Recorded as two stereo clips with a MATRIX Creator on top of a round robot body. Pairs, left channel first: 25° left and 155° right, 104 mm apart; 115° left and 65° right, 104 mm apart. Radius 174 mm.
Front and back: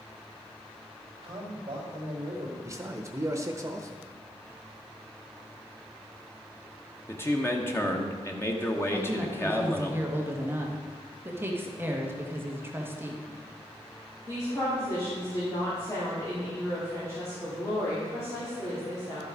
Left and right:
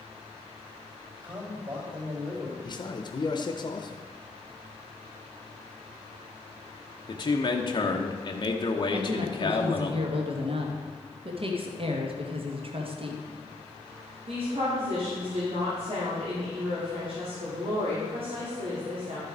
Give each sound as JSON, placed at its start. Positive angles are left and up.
{"t": 1.2, "sound": "a man speaking", "azimuth_deg": -110, "distance_m": 3.5}
{"t": 2.6, "sound": "a man speaking", "azimuth_deg": 145, "distance_m": 1.0}
{"t": 7.1, "sound": "a man speaking", "azimuth_deg": 85, "distance_m": 1.3}
{"t": 8.9, "sound": "a woman speaking", "azimuth_deg": -90, "distance_m": 1.4}
{"t": 14.3, "sound": "a woman speaking", "azimuth_deg": -45, "distance_m": 3.0}